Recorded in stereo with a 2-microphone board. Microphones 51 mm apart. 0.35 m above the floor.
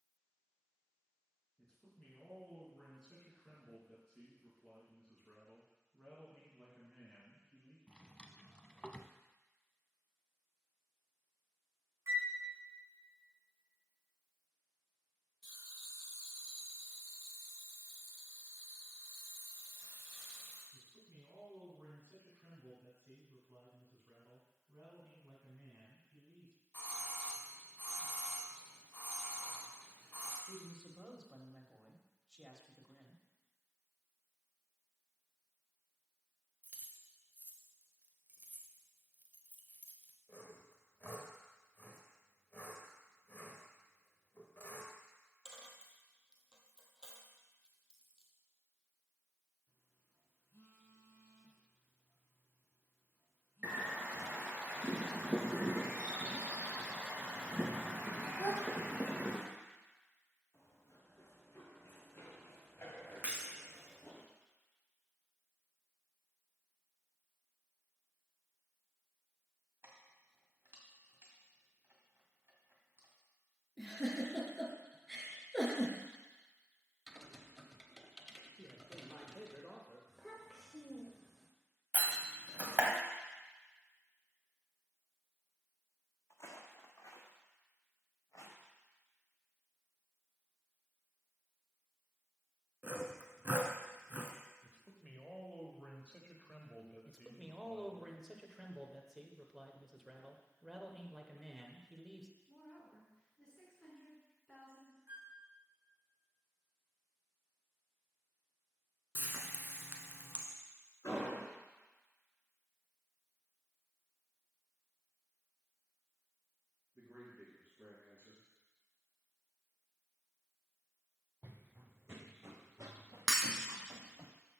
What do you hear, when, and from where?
1.6 s a man speaking: 15° left (ahead or behind), 4 m
7.9 s a drawer: 20° left (ahead or behind), 0.6 m
12.1 s a flute: 55° right (ahead or behind), 1.0 m
15.4 s laughter: 5° left (ahead or behind), 4.5 m
20.7 s a man speaking: 45° right (ahead or behind), 3 m
26.7 s a doorbell: 40° left (ahead or behind), 2.5 m
30.5 s a woman speaking: 15° right (ahead or behind), 1.4 m
36.6 s keys jangling: 35° right (ahead or behind), 0.8 m
40.3 s sawing: 35° left (ahead or behind), 1.5 m
45.5 s a dropped coin: 15° right (ahead or behind), 1.8 m
49.7 s a phone buzzing: 35° left (ahead or behind), 2 m
53.6 s a bird: 30° right (ahead or behind), 2.5 m
58.4 s a gasp: 35° left (ahead or behind), 1.2 m
60.5 s running footsteps: 50° left (ahead or behind), 4 m; by 64.2 s 25° left (ahead or behind), 2.5 m
63.2 s breaking glass: 35° right (ahead or behind), 2.5 m
69.8 s keys jangling: 50° right (ahead or behind), 1.8 m
73.8 s a giggle: centre (ahead or behind), 2.5 m
77.1 s typing on a keyboard: centre (ahead or behind), 1.1 m
78.6 s a man speaking: 20° left (ahead or behind), 1.3 m
80.1 s a child speaking: 5° left (ahead or behind), 1.1 m
81.9 s a door slam: 35° right (ahead or behind), 1.3 m
86.3 s footsteps: 70° left (ahead or behind), 1.2 m; by 88.6 s 80° left, 3.5 m
92.8 s sawing: 40° right (ahead or behind), 1.1 m
94.6 s a man speaking: 25° left (ahead or behind), 1.3 m
97.0 s a man speaking: 10° right (ahead or behind), 0.9 m
102.5 s a woman speaking: 15° left (ahead or behind), 4.5 m
105.1 s a flute: 45° right (ahead or behind), 1.3 m
109.2 s frying: 40° right (ahead or behind), 1.1 m
111.0 s an explosion: 70° left (ahead or behind), 4 m
117.0 s a man speaking: 35° right (ahead or behind), 3.5 m
121.4 s running footsteps: 35° right (ahead or behind), 0.6 m; by 124.3 s 70° right (ahead or behind), 2 m
123.3 s breaking glass: 5° right (ahead or behind), 1.4 m